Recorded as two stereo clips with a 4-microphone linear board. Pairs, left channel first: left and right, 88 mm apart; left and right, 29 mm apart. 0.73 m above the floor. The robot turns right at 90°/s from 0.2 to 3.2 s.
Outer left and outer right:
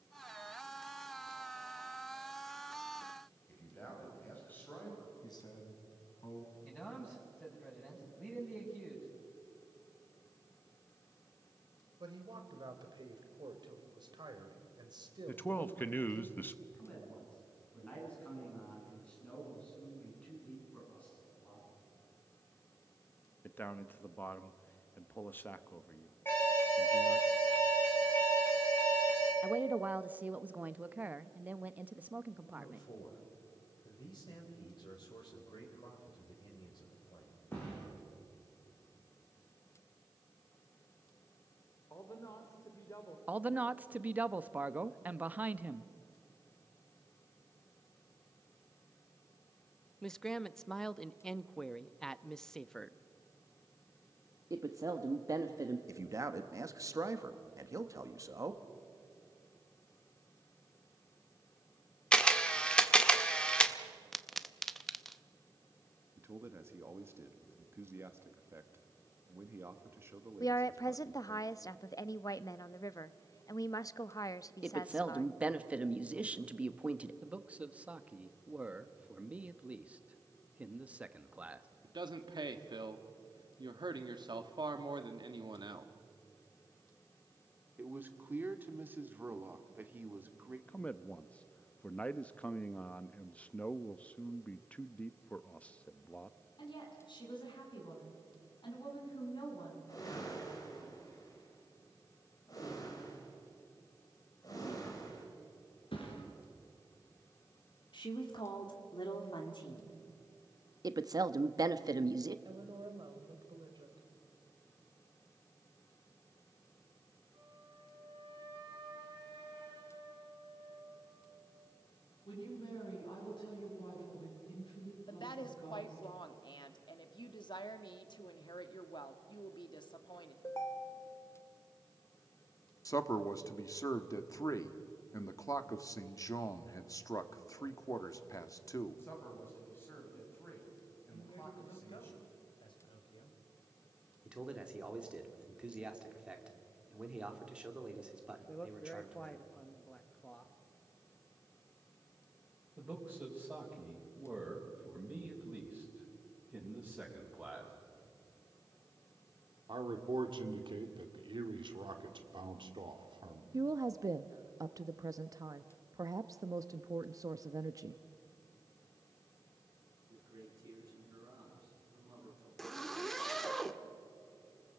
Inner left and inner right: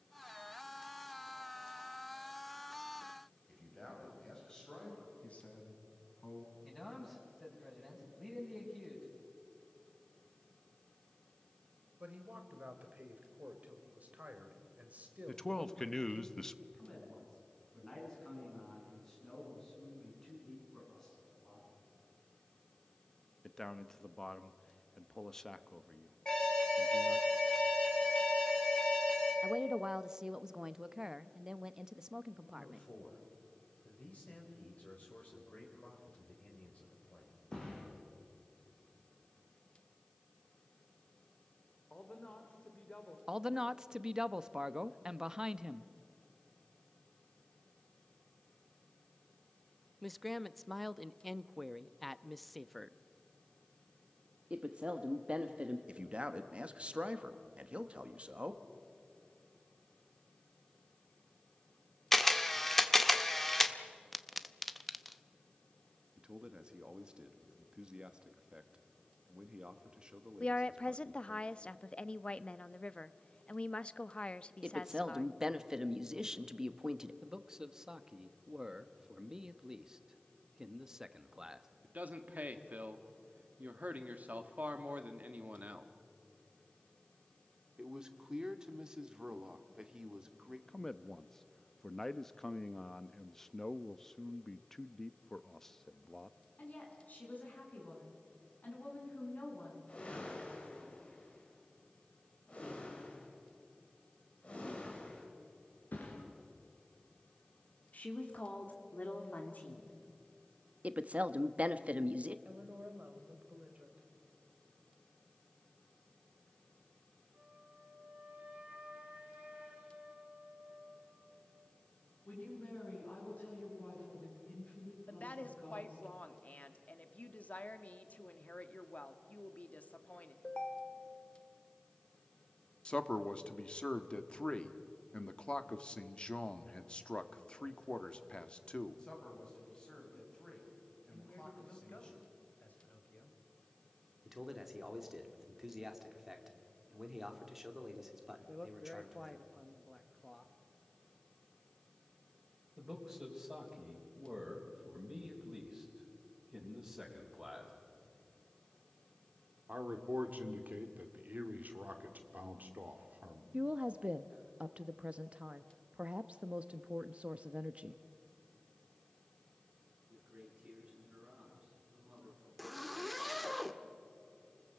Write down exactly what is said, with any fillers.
If you doubt it, ask Stryker, he said. Oh. In arms, said the president. Lead in the accused. But he walked about the paved court till he was tired, and still... The twelve canoes, the... Come at once. For night is coming on, and the snow will soon be too deep for us to walk. Get down into the bottom and pull a sack over you. I waited a while to see what was going to occur, and then went into the smoking compartment. Four. These stampedes are a source of great profit to the Indians of the plain. All the knots to be double. All the knots to be double, Spargo, and behind him. Miss Grammont smiled in enquiry at Miss Seyffert. It would seldom benefit him. If you doubt it, ask Stryker, and he'll tell you so. He told it as he always did, with enthusiastic effect, and when he offered to show the ladies... We are at present the highest up of any white men on the river, and we must go higher to be satisfied. It would seldom benefit a musician to be appointed. The books of Saki were, for me at least, in the second class. It doesn't pay, Phil. You're hurting yourself far more than anyone else. It was clear to Missus Verloc that he was great. Come at once, for night is coming on, and snow will soon be too deep for us, said Blot. And yet she was a happy woman, and a woman whom no one... She was called Little Fantine. It would seldom benefit a musician. When you marry, I will tell your wife what an infinite... But that is quite wrong, Aunt, and if you desire me to inherit your wealth, you will be disappointed. Supper was to be served at three, and the clock of Saint Jean had struck three quarters past two. Supper was to be served at three, and the clock of Saint Jean... asked Pinocchio. He told it as he always did, with enthusiastic effect, and when he offered to show the ladies his button, they, they were charmed with it. On the black cloth. The books of Saki were, for me at least, in the second class. Our reports indicate that the Erie's rockets bounced off. Fuel has been, up to the present time, perhaps the most important source of energy. With great tears in her eyes, the mother told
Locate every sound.
3.5 s a man speaking: 20° left (ahead or behind), 5.5 m
5.2 s a man speaking: 50° left (ahead or behind), 5 m
6.6 s a man speaking: 20° left (ahead or behind), 5 m
12.0 s a man speaking: 55° right (ahead or behind), 3 m
15.3 s a man speaking: 20° left (ahead or behind), 0.8 m
16.7 s a man speaking: 15° left (ahead or behind), 9.5 m
23.4 s a man speaking: 20° left (ahead or behind), 0.9 m
26.2 s an alarm: 25° left (ahead or behind), 7 m
29.4 s a woman speaking: 20° right (ahead or behind), 0.6 m
32.4 s a man speaking: 60° left (ahead or behind), 3.5 m
37.5 s a thud: 25° left (ahead or behind), 9 m
41.9 s a man speaking: 40° left (ahead or behind), 2 m
43.3 s a man speaking: 20° right (ahead or behind), 0.7 m
50.0 s a man speaking: 5° left (ahead or behind), 0.6 m
54.5 s a woman speaking: 40° right (ahead or behind), 1.0 m
55.9 s a man speaking: 40° right (ahead or behind), 1.2 m
62.1 s a camera shutter: 10° left (ahead or behind), 1.3 m
64.1 s a pop: centre (ahead or behind), 0.8 m
66.2 s a man speaking: 30° right (ahead or behind), 1.2 m
70.4 s a woman speaking: 40° left (ahead or behind), 0.6 m
74.6 s a woman speaking: 15° right (ahead or behind), 1.0 m
77.2 s a man speaking: 15° right (ahead or behind), 1.1 m
81.8 s a man speaking: 55° right (ahead or behind), 1.6 m
87.8 s a man speaking: 20° right (ahead or behind), 1.5 m
90.7 s a man speaking: 15° left (ahead or behind), 0.6 m
96.6 s a woman speaking: 60° left (ahead or behind), 6.5 m
99.9 s a whoosh: 40° left (ahead or behind), 4.5 m
105.9 s a thud: 85° left, 4.5 m
107.9 s a woman speaking: 60° left (ahead or behind), 2 m
110.8 s a woman speaking: 45° right (ahead or behind), 0.9 m
112.5 s a woman speaking: 55° right (ahead or behind), 3 m
117.3 s a flute: 55° right (ahead or behind), 7.5 m
122.2 s a woman speaking: 65° left (ahead or behind), 9.5 m
125.1 s a woman speaking: 60° left (ahead or behind), 1.5 m
130.4 s a ringtone: 35° left (ahead or behind), 1.7 m
132.8 s a man speaking: 40° left (ahead or behind), 1.3 m
139.0 s a man speaking: 25° left (ahead or behind), 5.5 m
141.1 s a man speaking: 70° left (ahead or behind), 4 m
144.2 s a man speaking: 10° right (ahead or behind), 2.5 m
148.5 s a man speaking: 10° left (ahead or behind), 1.1 m
152.8 s a man speaking: 5° right (ahead or behind), 3.5 m
159.7 s a man speaking: 65° right (ahead or behind), 2 m
163.5 s a woman speaking: 40° right (ahead or behind), 0.7 m
170.1 s a man speaking: 40° right (ahead or behind), 9.5 m
172.6 s a zipper: 5° left (ahead or behind), 1.3 m